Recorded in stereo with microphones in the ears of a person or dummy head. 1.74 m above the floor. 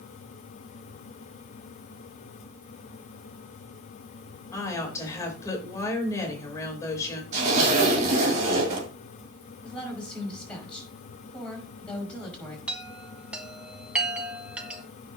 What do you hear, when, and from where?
4.5 s a woman speaking: 20° left (ahead or behind), 3 m
7.3 s a zipper: 50° right (ahead or behind), 5.5 m
9.6 s a woman speaking: 5° left (ahead or behind), 5.5 m
12.7 s a chime: 5° right (ahead or behind), 1.3 m